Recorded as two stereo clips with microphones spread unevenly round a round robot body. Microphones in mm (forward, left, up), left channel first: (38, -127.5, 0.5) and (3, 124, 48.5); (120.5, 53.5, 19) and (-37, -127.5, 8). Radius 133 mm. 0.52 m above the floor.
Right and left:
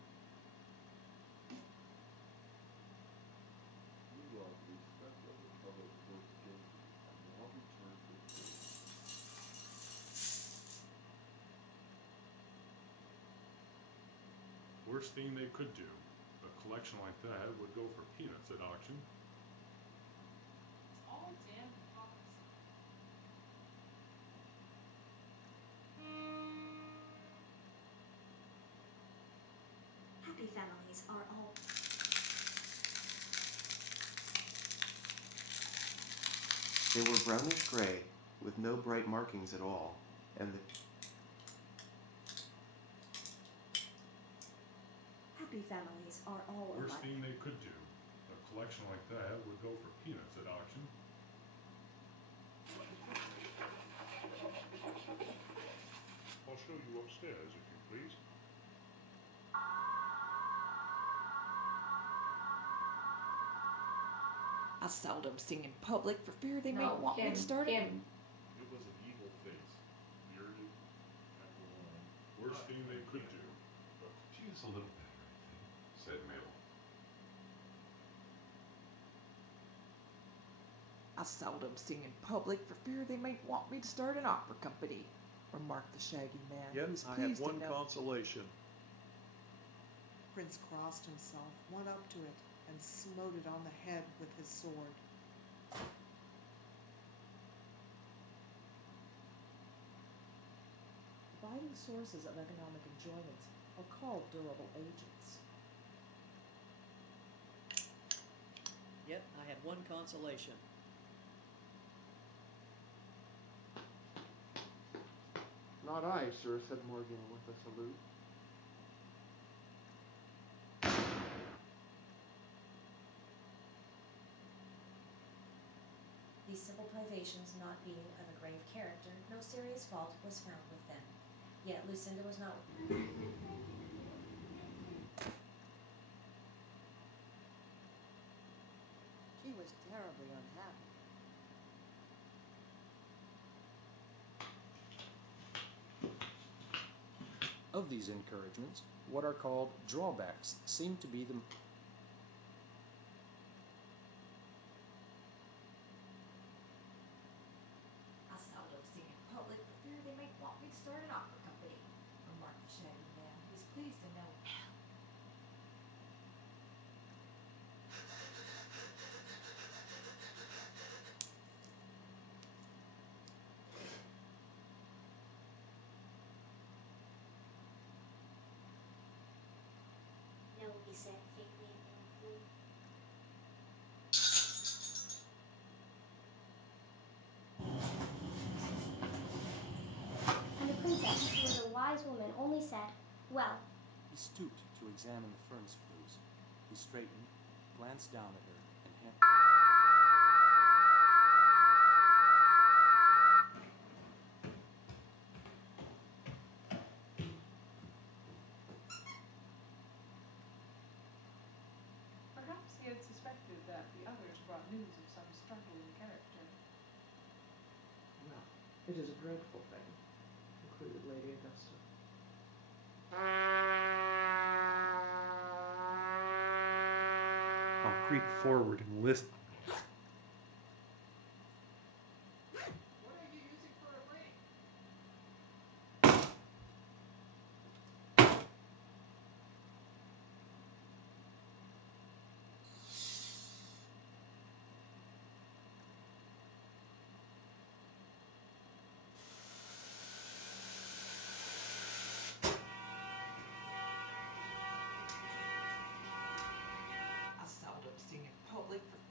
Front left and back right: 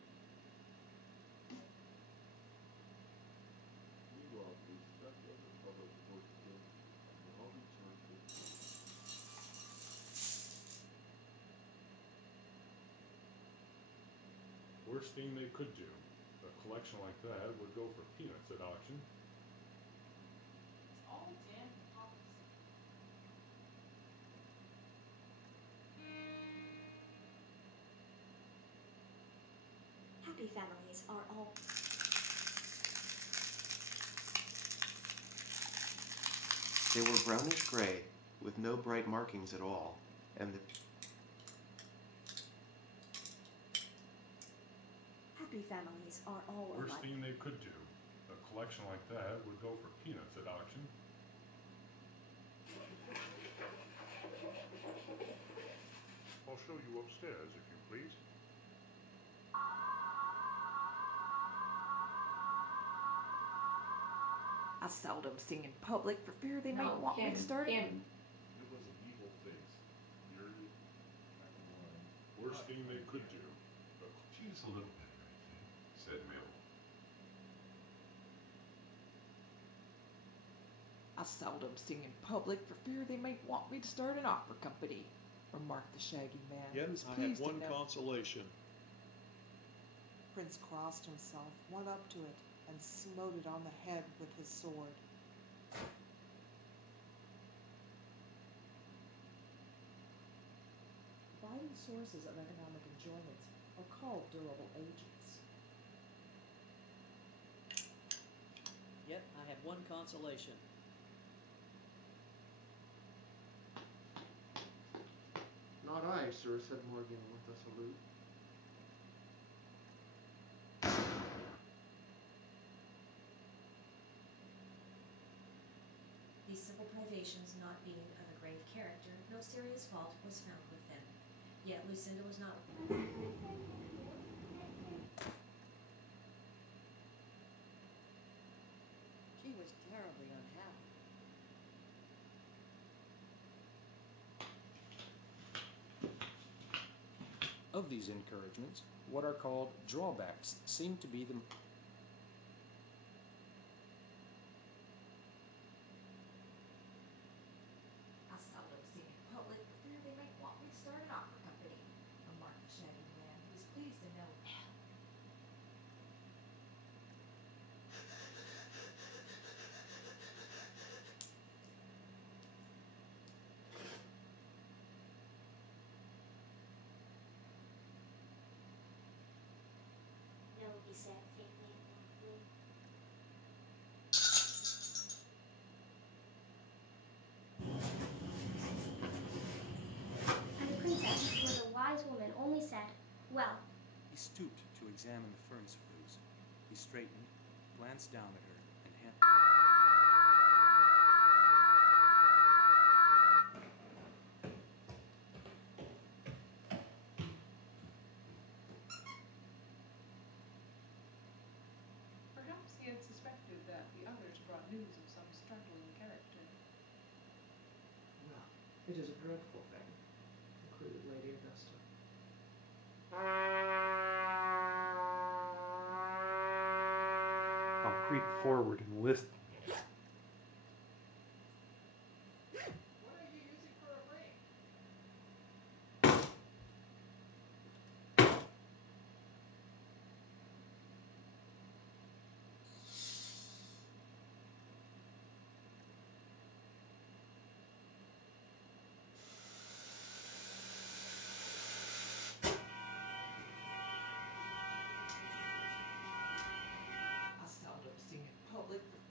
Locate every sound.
1.5 s a snare drum: 80° left, 1.7 m
4.1 s a man speaking: 160° left, 6 m
8.3 s a dropped coin: 140° right, 2.5 m
14.9 s a man speaking: 120° left, 1.3 m
20.9 s a woman speaking: 145° left, 6.5 m
26.0 s a violin: 10° left, 1.3 m
30.2 s a woman speaking: 70° right, 2.0 m
31.6 s a crack: 55° right, 0.9 m
36.9 s a man speaking: 45° right, 1.4 m
40.7 s crushing: 115° right, 2.0 m
45.4 s a woman speaking: 25° right, 1.1 m
46.7 s a man speaking: 35° right, 2.5 m
52.7 s dishes clattering: 105° left, 1.1 m
56.5 s a man speaking: 30° right, 1.4 m
59.5 s an alarm: 155° left, 2.0 m
64.8 s a woman speaking: 165° left, 0.7 m
66.7 s a woman speaking: 165° left, 6.5 m
68.5 s a man speaking: 130° left, 5.5 m
72.4 s a man speaking: 70° right, 3 m
74.3 s a man speaking: 165° right, 3 m
81.2 s a woman speaking: 15° left, 0.7 m
86.7 s a man speaking: 10° left, 0.8 m
90.3 s a woman speaking: 80° right, 1.0 m
95.7 s a gunshot: 175° left, 3.5 m
101.3 s a woman speaking: straight behind, 0.8 m
107.7 s crushing: 170° left, 0.5 m
109.0 s a man speaking: 70° left, 0.8 m
113.8 s running footsteps: 155° right, 2.5 m; by 115.5 s 130° right, 2.5 m
115.8 s a man speaking: 160° right, 1.2 m
120.8 s an explosion: 20° right, 1.1 m
126.5 s a woman speaking: straight behind, 3 m
132.7 s a child speaking: 55° right, 1.1 m
135.2 s a gunshot: 55° left, 0.7 m
139.4 s a man speaking: 15° left, 1.1 m
144.4 s footsteps: 65° right, 1.5 m; by 147.6 s 130° right, 2.5 m
147.7 s a man speaking: 25° left, 0.6 m
151.5 s tapping: 40° right, 3 m
158.3 s a woman speaking: 135° left, 6 m
164.4 s whispering: 115° left, 0.8 m
167.9 s breathing: 115° left, 2.5 m
171.2 s a pop: 120° left, 0.8 m
173.7 s cutlery clinking: 60° right, 3.5 m
180.5 s a woman speaking: 165° left, 3.5 m
184.1 s a bell: 25° right, 2 m
187.6 s a bird: 175° left, 5 m
190.6 s a woman speaking: 135° right, 1.5 m
194.1 s a man speaking: 20° left, 0.8 m
199.2 s an alarm: 10° right, 0.6 m
203.5 s footsteps: 45° right, 2 m; by 208.8 s 175° left, 1.6 m
208.9 s a squeak: 160° right, 2.5 m
212.4 s a woman speaking: 5° right, 3 m
218.2 s a woman speaking: 150° right, 1.2 m
223.1 s a trumpet: 150° left, 0.9 m
227.8 s a man speaking: 135° left, 0.7 m
229.3 s a zipper: 75° right, 0.9 m
233.0 s a woman speaking: 160° left, 5.5 m
236.0 s a door slam: 90° left, 0.8 m
242.6 s laughter: 100° left, 1.8 m
249.2 s boiling: 100° right, 1.9 m
252.4 s an alarm: 165° left, 6.5 m
257.4 s a woman speaking: 115° left, 3.5 m